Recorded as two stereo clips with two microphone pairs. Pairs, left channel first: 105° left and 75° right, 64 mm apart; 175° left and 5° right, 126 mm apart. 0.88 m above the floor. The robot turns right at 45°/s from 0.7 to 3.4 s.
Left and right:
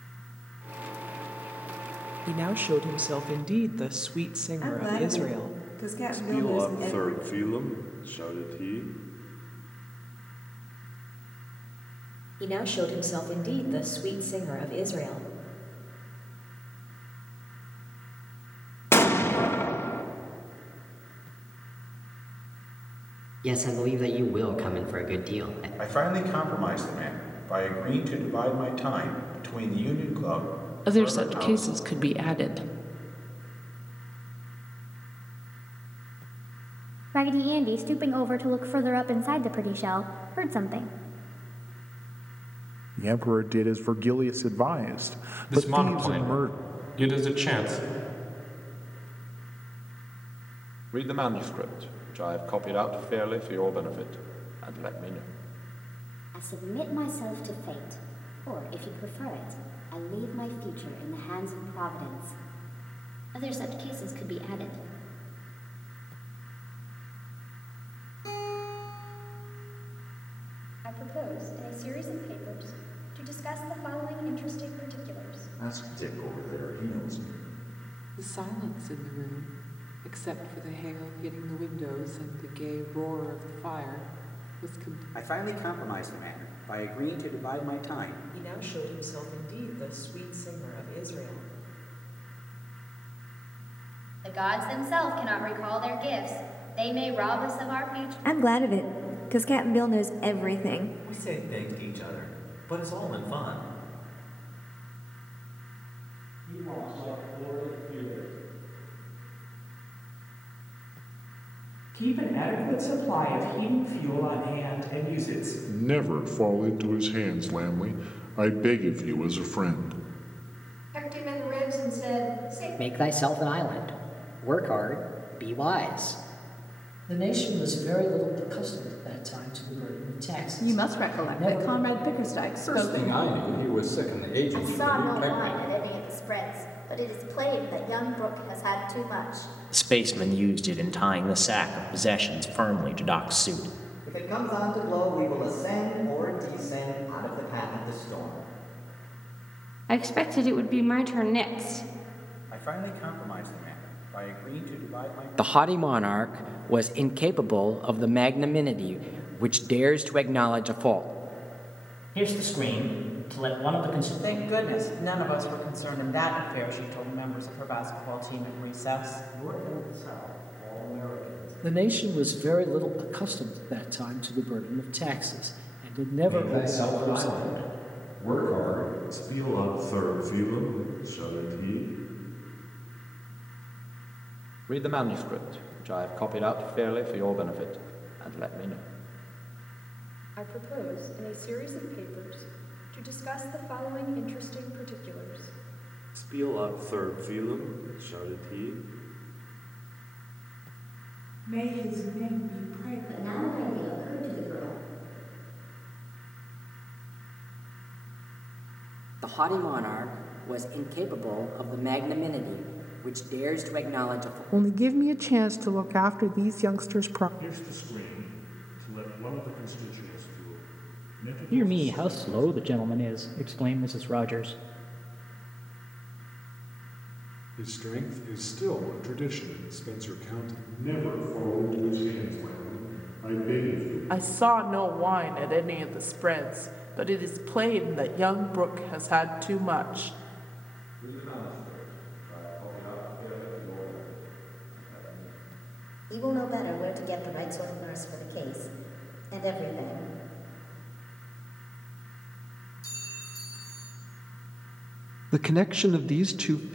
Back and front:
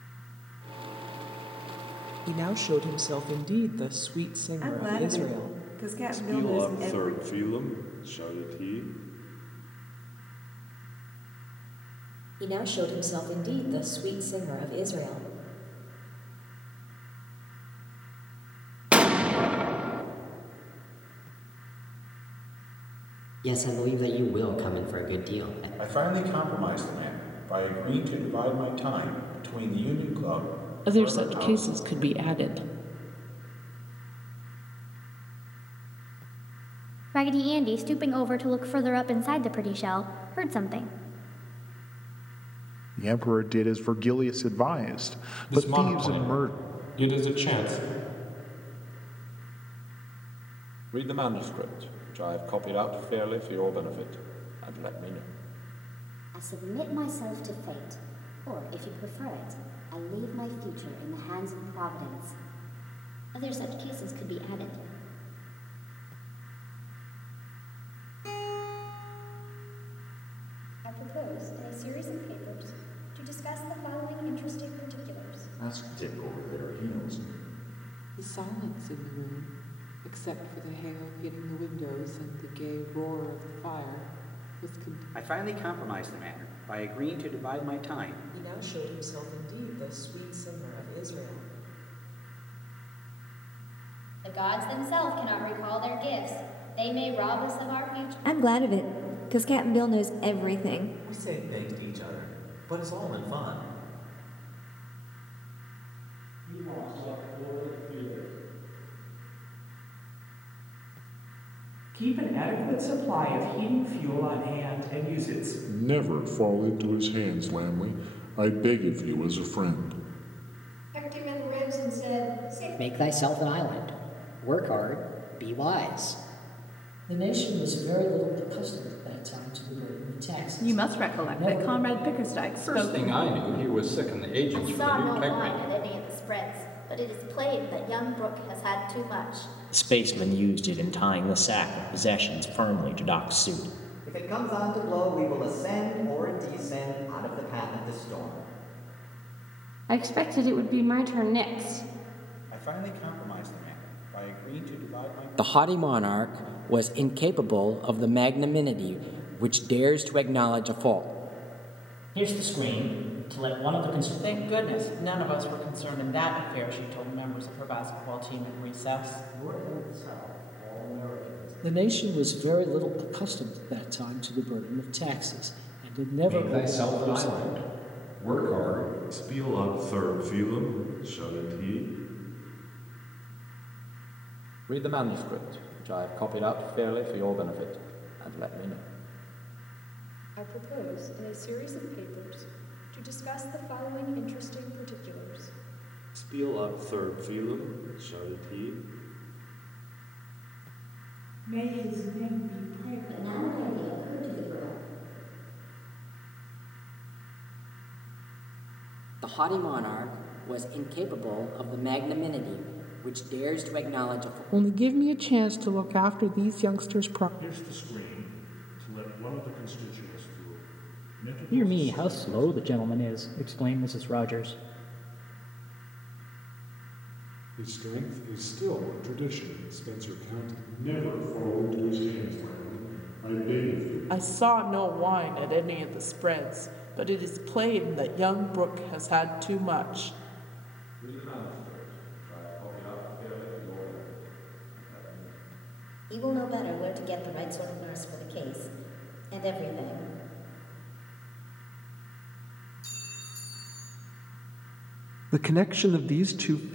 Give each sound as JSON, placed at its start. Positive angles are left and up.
{"t": 2.3, "sound": "a woman speaking", "azimuth_deg": -60, "distance_m": 0.8}
{"t": 4.6, "sound": "a woman speaking", "azimuth_deg": 65, "distance_m": 2.5}
{"t": 6.1, "sound": "a man speaking", "azimuth_deg": 165, "distance_m": 1.7}
{"t": 12.4, "sound": "a woman speaking", "azimuth_deg": 40, "distance_m": 3.0}
{"t": 18.9, "sound": "an explosion", "azimuth_deg": 70, "distance_m": 0.9}
{"t": 23.4, "sound": "a man speaking", "azimuth_deg": -145, "distance_m": 2.5}
{"t": 25.8, "sound": "a man speaking", "azimuth_deg": 30, "distance_m": 4.5}
{"t": 30.9, "sound": "a woman speaking", "azimuth_deg": 15, "distance_m": 1.1}
{"t": 37.1, "sound": "a woman speaking", "azimuth_deg": -95, "distance_m": 1.0}
{"t": 43.0, "sound": "a man speaking", "azimuth_deg": -100, "distance_m": 0.5}
{"t": 45.5, "sound": "a man speaking", "azimuth_deg": -155, "distance_m": 3.0}
{"t": 50.9, "sound": "a man speaking", "azimuth_deg": -5, "distance_m": 1.3}
{"t": 56.3, "sound": "a woman speaking", "azimuth_deg": 50, "distance_m": 2.5}
{"t": 63.3, "sound": "a woman speaking", "azimuth_deg": -170, "distance_m": 3.0}
{"t": 68.2, "sound": "a guitar", "azimuth_deg": 110, "distance_m": 5.0}
{"t": 70.8, "sound": "a woman speaking", "azimuth_deg": 180, "distance_m": 4.5}
{"t": 75.6, "sound": "a man speaking", "azimuth_deg": 130, "distance_m": 3.0}
{"t": 78.2, "sound": "a woman speaking", "azimuth_deg": -160, "distance_m": 2.5}
{"t": 85.2, "sound": "a man speaking", "azimuth_deg": 75, "distance_m": 1.9}
{"t": 88.3, "sound": "a woman speaking", "azimuth_deg": 45, "distance_m": 4.0}
{"t": 94.2, "sound": "a woman speaking", "azimuth_deg": -155, "distance_m": 3.0}
{"t": 98.2, "sound": "a woman speaking", "azimuth_deg": 145, "distance_m": 1.1}
{"t": 101.0, "sound": "a man speaking", "azimuth_deg": 50, "distance_m": 4.0}
{"t": 106.5, "sound": "a man speaking", "azimuth_deg": 0, "distance_m": 7.5}
{"t": 111.9, "sound": "a woman speaking", "azimuth_deg": 65, "distance_m": 6.0}
{"t": 115.7, "sound": "a man speaking", "azimuth_deg": -5, "distance_m": 1.2}
{"t": 120.9, "sound": "a woman speaking", "azimuth_deg": 0, "distance_m": 7.0}
{"t": 122.8, "sound": "a man speaking", "azimuth_deg": 170, "distance_m": 1.7}
{"t": 127.1, "sound": "a man speaking", "azimuth_deg": 25, "distance_m": 5.0}
{"t": 130.6, "sound": "a woman speaking", "azimuth_deg": 100, "distance_m": 1.7}
{"t": 132.6, "sound": "a man speaking", "azimuth_deg": 75, "distance_m": 3.5}
{"t": 134.5, "sound": "a woman speaking", "azimuth_deg": 125, "distance_m": 3.5}
{"t": 139.7, "sound": "a man speaking", "azimuth_deg": -170, "distance_m": 1.3}
{"t": 144.1, "sound": "a man speaking", "azimuth_deg": 110, "distance_m": 3.0}
{"t": 149.9, "sound": "a woman speaking", "azimuth_deg": 25, "distance_m": 1.1}
{"t": 152.5, "sound": "a man speaking", "azimuth_deg": 160, "distance_m": 3.5}
{"t": 155.4, "sound": "a man speaking", "azimuth_deg": -10, "distance_m": 0.6}
{"t": 162.2, "sound": "a man speaking", "azimuth_deg": 40, "distance_m": 5.5}
{"t": 164.2, "sound": "a woman speaking", "azimuth_deg": 130, "distance_m": 3.5}
{"t": 169.3, "sound": "a man speaking", "azimuth_deg": 40, "distance_m": 6.5}
{"t": 171.6, "sound": "a man speaking", "azimuth_deg": -20, "distance_m": 1.3}
{"t": 176.3, "sound": "a man speaking", "azimuth_deg": 80, "distance_m": 5.5}
{"t": 179.1, "sound": "a man speaking", "azimuth_deg": 80, "distance_m": 6.0}
{"t": 184.7, "sound": "a man speaking", "azimuth_deg": -5, "distance_m": 1.2}
{"t": 190.4, "sound": "a woman speaking", "azimuth_deg": 170, "distance_m": 3.0}
{"t": 196.2, "sound": "a man speaking", "azimuth_deg": -25, "distance_m": 2.0}
{"t": 201.5, "sound": "a woman speaking", "azimuth_deg": 20, "distance_m": 8.5}
{"t": 203.1, "sound": "a woman speaking", "azimuth_deg": 40, "distance_m": 9.5}
{"t": 209.2, "sound": "a man speaking", "azimuth_deg": -50, "distance_m": 1.4}
{"t": 214.5, "sound": "a woman speaking", "azimuth_deg": -40, "distance_m": 0.6}
{"t": 217.4, "sound": "a man speaking", "azimuth_deg": 125, "distance_m": 8.0}
{"t": 221.5, "sound": "a man speaking", "azimuth_deg": -140, "distance_m": 0.6}
{"t": 227.6, "sound": "a man speaking", "azimuth_deg": 20, "distance_m": 2.0}
{"t": 230.7, "sound": "a man speaking", "azimuth_deg": 150, "distance_m": 6.5}
{"t": 234.1, "sound": "a woman speaking", "azimuth_deg": -20, "distance_m": 1.2}
{"t": 241.0, "sound": "a man speaking", "azimuth_deg": 110, "distance_m": 9.0}
{"t": 246.1, "sound": "a woman speaking", "azimuth_deg": 140, "distance_m": 4.0}
{"t": 252.8, "sound": "a clink", "azimuth_deg": 115, "distance_m": 5.5}
{"t": 255.3, "sound": "a man speaking", "azimuth_deg": -35, "distance_m": 0.5}